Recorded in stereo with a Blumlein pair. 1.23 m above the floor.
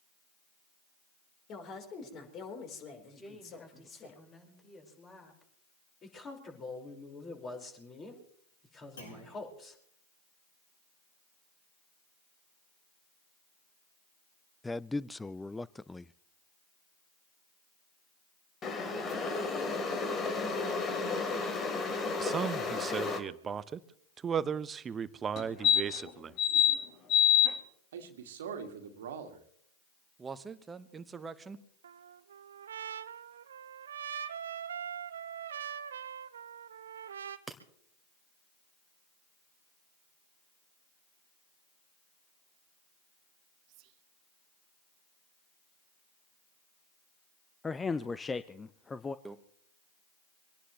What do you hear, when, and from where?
1.5 s a woman speaking: 30° left, 4 m
3.2 s a woman speaking: 15° left, 5 m
6.0 s a man speaking: 20° left, 5 m
9.0 s a clunk: 70° left, 9.5 m
14.6 s a man speaking: 5° left, 0.5 m
18.6 s boiling: 25° left, 2.5 m
22.2 s a man speaking: 20° right, 0.9 m
25.4 s a fire alarm: 35° left, 3.5 m
27.9 s a man speaking: 60° right, 2 m
30.2 s a man speaking: 15° right, 1.4 m
31.8 s a trumpet: 65° right, 0.9 m
37.5 s breaking glass: straight ahead, 2 m
43.7 s whispering: 40° right, 1.4 m
47.6 s a man speaking: 15° left, 0.6 m
49.2 s a microwave: 5° right, 1.3 m